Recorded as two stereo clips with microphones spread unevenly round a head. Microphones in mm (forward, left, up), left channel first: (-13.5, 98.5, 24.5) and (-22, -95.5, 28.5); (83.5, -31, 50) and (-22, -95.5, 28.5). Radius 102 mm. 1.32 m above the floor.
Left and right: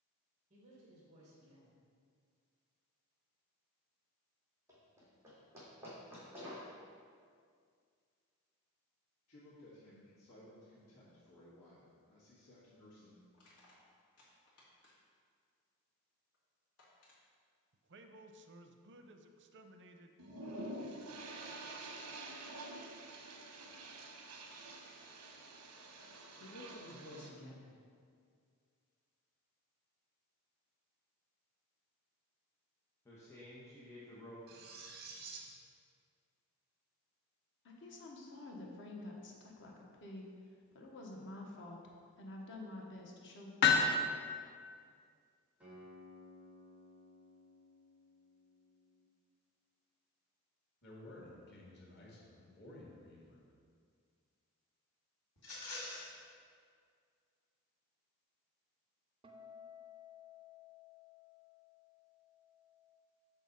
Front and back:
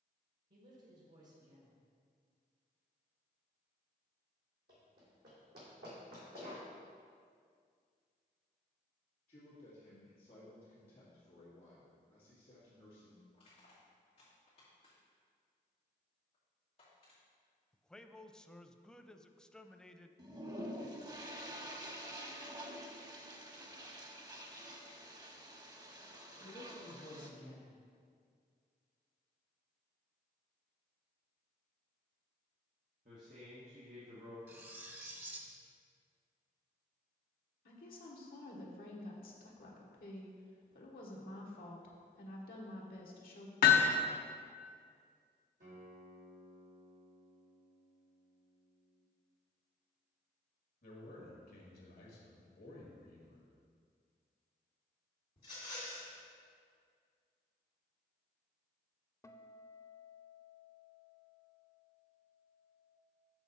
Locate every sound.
0.5 s a man speaking: 150° right, 1.8 m
4.7 s running footsteps: 165° right, 2.5 m; by 6.6 s 170° right, 4 m
9.3 s a man speaking: 85° left, 2.0 m
13.3 s crushing: 90° left, 2 m
17.7 s a man speaking: 55° right, 0.5 m
20.2 s a toilet flushing: 85° right, 0.7 m
26.4 s a man speaking: 80° left, 1.7 m
33.0 s a man speaking: 165° left, 1.1 m
34.5 s cutlery clinking: 70° right, 0.7 m
37.6 s a woman speaking: 55° left, 1.1 m
43.6 s hammering: 50° left, 0.5 m
45.6 s a guitar: 175° right, 2 m
50.8 s a man speaking: 45° left, 1.6 m
55.4 s a rattle: 85° left, 2.5 m
59.2 s a guitar: 40° right, 0.6 m